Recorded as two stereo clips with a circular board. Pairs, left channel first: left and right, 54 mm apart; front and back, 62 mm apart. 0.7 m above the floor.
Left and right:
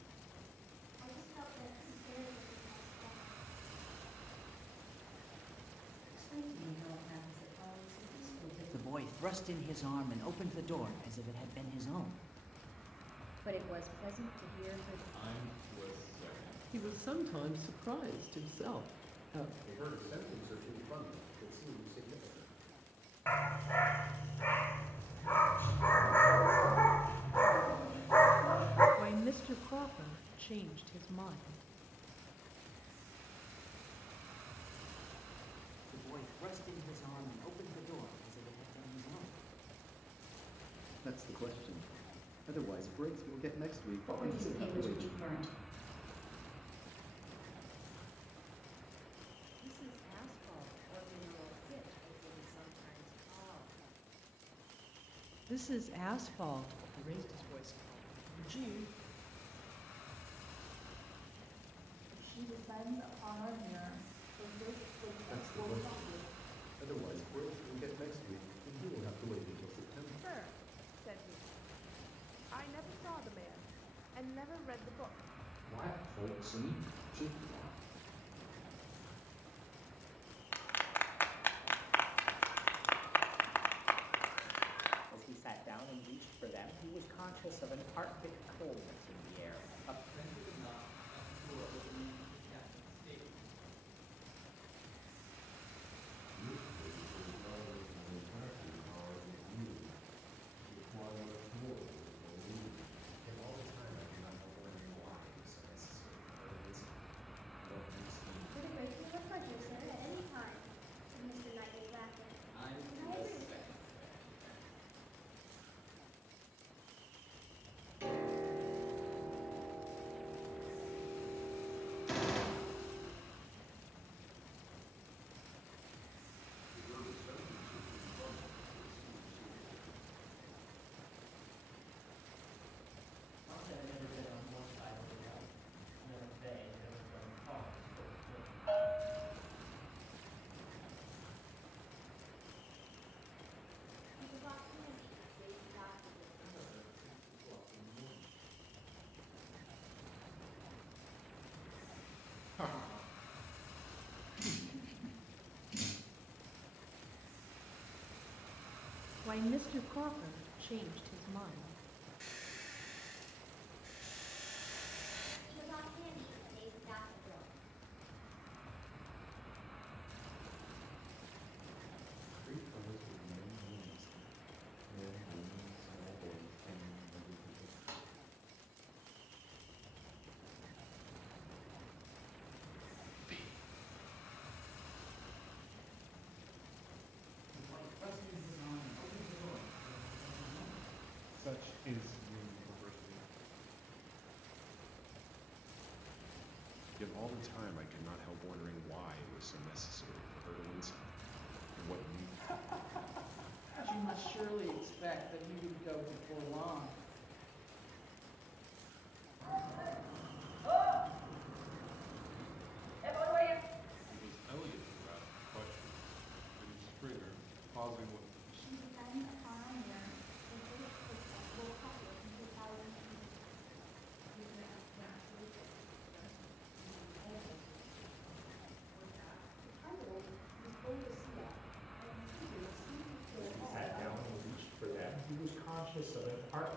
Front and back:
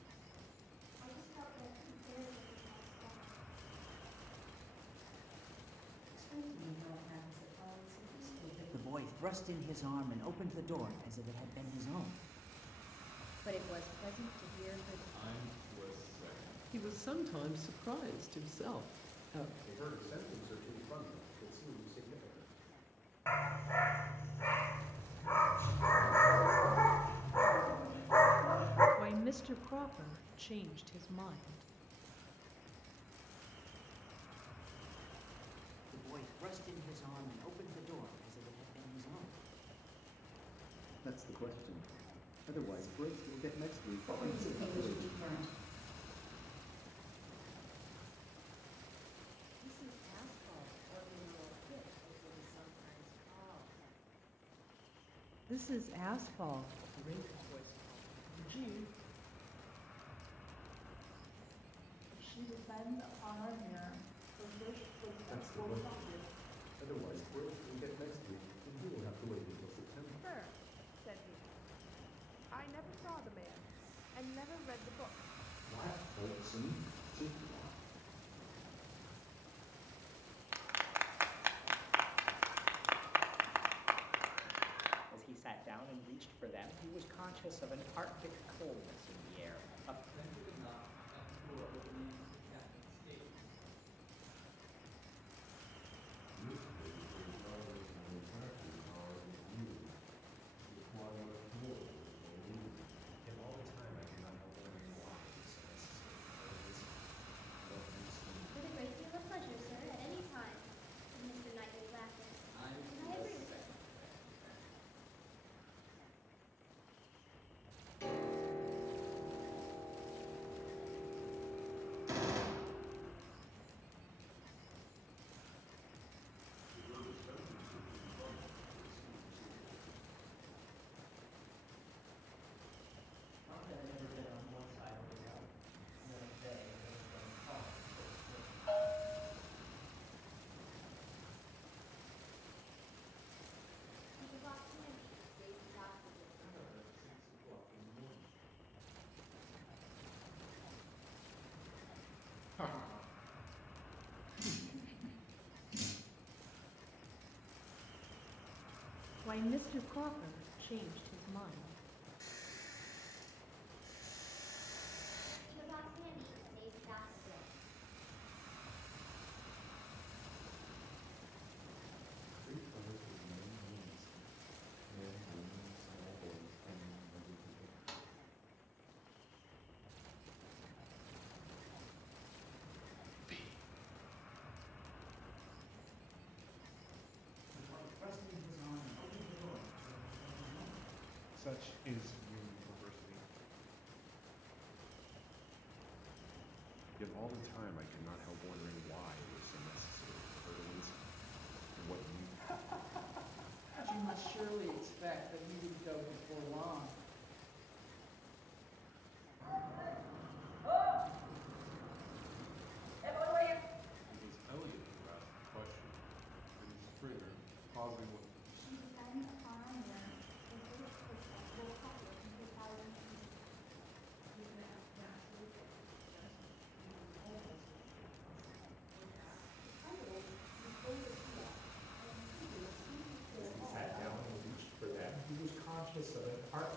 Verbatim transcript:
I just felt that sincerity was gone. Explain to me how it happens that following so peacefully. The boy thrust in his arm and opened the door as if it had been his own. But it was pleasant to hear her. Time was second. He was sometimes surprised himself. Uh, he heard a sentence or two from him that seemed significant. Why Mister Cropper changed his mind. The boy thrust in his arm and opened the door as if it had been his own. That's the question. Otherwise, Briggs will get next week. What were these papers which you burned? This is asphalt, or mineral pitch, as it is sometimes called. This is asphalt. He raised his voice and called, Eugene. She descends upon our mirror. Her first footsteps will follow. Otherwise, Briggs will get next week, and he will have to wait until September. Sir, said he, I never saw the man, and never read the book. Black folks ain't particular. As he sat down and reached for them, he was conscious of an arctic coldness in the air. Ventured a knock at the door opening into the captain's stables. This picture is not of his manufactured car in Eden. It's quite much more physical need. Yet all the time I cannot help wondering why it was so necessary for her to visit me. Lord Eugene. With a great deal of pleasure, sir, at any time, said Mister Knightley, laughing. Time to I agree. Second question, sir. He heard a sentence or two from him that seemed significant. Martha had never been on one side or the other. None of they had ever done cause for the flip. Keep the box handy and save the doctor with it. Not up at six o'clock in the morning. Ha ha ha. Why Mister Cropper changed his mind. Keep the box handy and save the doctor bill. Streetcars were known in an instant. Men, women, small boys hanging in every projector. V. The boy thrust in his arm and opened the door as if it had been his own. Such is human perversity. Yet all the time I could not help wondering why it was so necessary for her to visit me, and what new... You must surely expect that he would go before long. It was Elliot who asked the question. Then Springer, pausing with... If she descends upon our mirror, her first footsteps will crumble it into a thousand pieces. His math naturally gets to the sentiment we would almost have taken us. What's that? The title was Boadicea, and the figure seemed to fill all. As he sat down and reached for them, he was conscious of an arc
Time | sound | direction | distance
1.0 | a woman speaking | straight behind | 6 m
6.1 | a woman speaking | 155° right | 4.5 m
8.7 | a man speaking | 170° left | 0.9 m
13.4 | a woman speaking | 65° right | 0.9 m
15.1 | a man speaking | 155° left | 4 m
16.7 | a woman speaking | 110° right | 0.8 m
19.7 | a man speaking | 55° right | 2.5 m
23.3 | a dog barking | 45° left | 1.1 m
29.0 | a woman speaking | 80° left | 0.6 m
35.9 | a man speaking | 90° left | 1.1 m
41.0 | a man speaking | 15° left | 0.9 m
44.1 | a woman speaking | 175° left | 4 m
49.6 | a woman speaking | 165° right | 1.3 m
55.5 | a woman speaking | straight behind | 0.6 m
57.0 | a man speaking | 5° left | 1.0 m
62.1 | a woman speaking | 70° right | 1.9 m
65.3 | a man speaking | 20° left | 1.6 m
70.2 | a woman speaking | 20° left | 0.6 m
75.7 | a man speaking | 5° right | 1.5 m
80.5 | a clap | 135° left | 0.7 m
85.1 | a man speaking | 100° left | 1.0 m
90.1 | a man speaking | 165° left | 4.5 m
96.3 | a man speaking | 30° right | 4.5 m
103.2 | a man speaking | 80° right | 3.5 m
108.5 | a woman speaking | 80° right | 1.9 m
112.5 | a man speaking | 170° left | 5.5 m
118.0 | a piano | 50° right | 4 m
122.1 | a gunshot | 175° left | 1.3 m
126.7 | a man speaking | 175° right | 5.5 m
133.5 | a man speaking | 155° right | 3.5 m
138.7 | a bell | 60° right | 5 m
144.2 | a woman speaking | 70° right | 1.3 m
146.4 | a man speaking | 160° left | 2.0 m
152.6 | laughter | 20° left | 0.8 m
154.4 | dripping | 175° right | 5.5 m
159.2 | a woman speaking | 40° right | 0.8 m
162.2 | a squeak | 5° left | 1.4 m
165.5 | a woman speaking | straight behind | 5 m
172.2 | a man speaking | 170° left | 3 m
177.9 | a snare drum | 85° right | 1.7 m
183.2 | whispering | 95° right | 0.6 m
187.5 | a man speaking | 150° left | 4.5 m
191.4 | a man speaking | 75° right | 0.8 m
197.0 | a man speaking | 10° left | 0.9 m
202.4 | laughter | 50° left | 1.3 m
203.8 | a woman speaking | 150° left | 1.8 m
209.4 | a shout | 150° right | 2.5 m
214.1 | a man speaking | 155° right | 1.4 m
218.4 | a woman speaking | 20° right | 2.5 m
224.3 | a woman speaking | 165° left | 4.5 m
229.6 | a woman speaking | straight behind | 3.5 m
233.4 | a man speaking | 145° right | 2.5 m